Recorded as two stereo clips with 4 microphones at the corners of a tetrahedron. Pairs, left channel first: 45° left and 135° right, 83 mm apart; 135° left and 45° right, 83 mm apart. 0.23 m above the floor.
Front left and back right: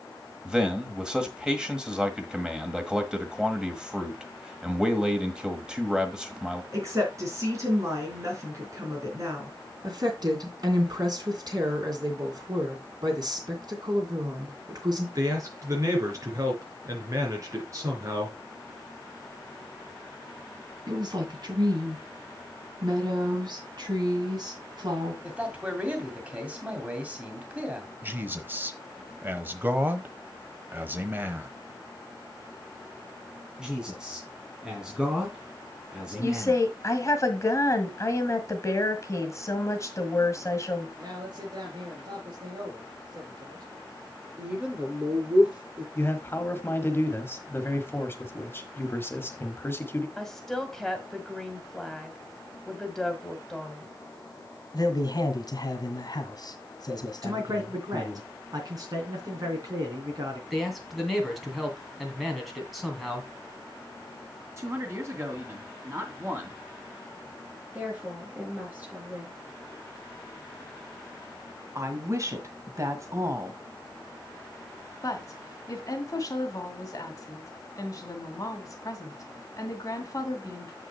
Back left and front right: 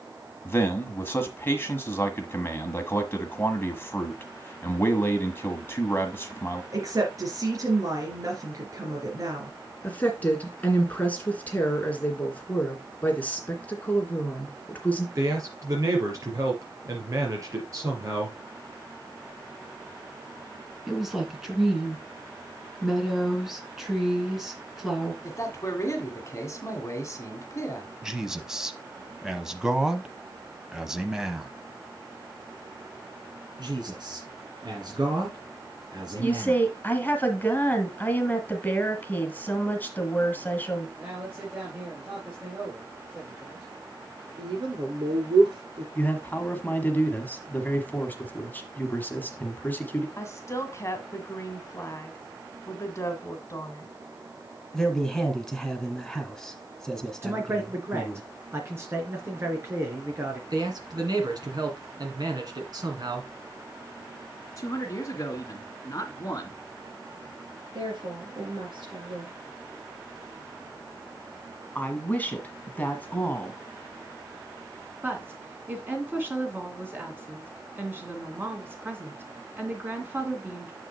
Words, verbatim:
Then, with such patience as I could command, I collected a quantity of fruit, and waylaid and killed two rabbits with my... Except deceit and lying, nothing could come of it now. Affected and impressed with terror as they both were by the spectacle of ruin, it was... They asked the neighbors to help and managed it somehow. It was like a dream. Meadows, trees, flowers. If that were really the case, my way seemed clear. Jesus, as God, as a man. Jesus, as God, as a man. You say, I have a gun. I am at the barricade. So much the worse. I shall... Now let's sit down here and talk this thing over, said the judge. Even the lone wolf. You have power of mind to do this, the very force with which you persist in persecuting. I still kept the green flag with the dove worked on it. They'll be handy to have in the house, says Mister To my great regret, I can state nothing very clearly regarding... They asked the neighbors to help and managed it somehow. Two hundred years ago even, not one. Therefore, it must have lived. I wish it, that's all. But if M. Fauchelevent was absent, M. Gillenormand was present, and the grandfather being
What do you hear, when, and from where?
0.5 s a man speaking: 155° left, 1.5 m
6.7 s a woman speaking: 85° right, 3 m
9.8 s a woman speaking: 160° right, 2.5 m
15.2 s a man speaking: 90° right, 4 m
20.9 s a woman speaking: 130° right, 2.5 m
25.2 s a man speaking: 160° left, 2 m
28.0 s a man speaking: 115° right, 1.0 m
33.6 s a man speaking: 55° right, 2.5 m
36.2 s a woman speaking: 75° left, 1.6 m
41.0 s a man speaking: 110° right, 4 m
44.4 s a woman speaking: 60° right, 6.5 m
46.0 s a man speaking: 85° left, 1.3 m
50.2 s a woman speaking: 130° left, 1.8 m
54.7 s a man speaking: 50° left, 1.9 m
57.2 s a man speaking: 100° right, 3.5 m
60.5 s a man speaking: 45° right, 2.5 m
64.6 s a man speaking: 175° left, 2.5 m
67.7 s a woman speaking: 65° right, 5 m
71.8 s a woman speaking: 165° right, 1.7 m
75.0 s a woman speaking: 10° left, 2.5 m